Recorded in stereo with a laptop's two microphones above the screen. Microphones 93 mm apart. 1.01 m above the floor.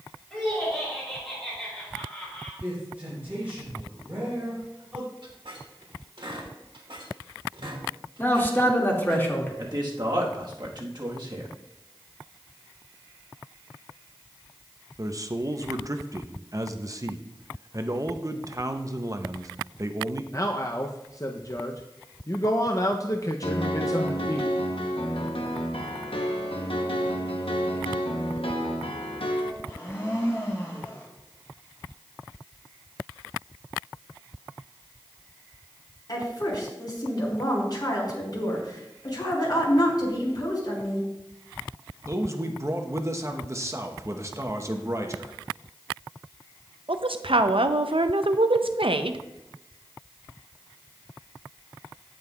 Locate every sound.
0.3 s laughter: 5° right (ahead or behind), 4 m; by 2.5 s 5° left (ahead or behind), 2.5 m
2.6 s a man speaking: 20° right (ahead or behind), 3.5 m
5.2 s a squeak: 65° right (ahead or behind), 1.5 m
8.2 s a man speaking: 25° left (ahead or behind), 2 m
9.6 s a man speaking: 50° right (ahead or behind), 1.4 m
15.0 s a man speaking: 35° right (ahead or behind), 0.6 m
20.3 s a man speaking: 40° left (ahead or behind), 0.6 m
23.4 s a piano: 80° left, 0.9 m
29.6 s a blender: 30° left (ahead or behind), 4 m
36.1 s a woman speaking: 45° left (ahead or behind), 5 m
42.1 s a man speaking: 30° right (ahead or behind), 1.0 m
46.9 s a woman speaking: 70° right (ahead or behind), 0.6 m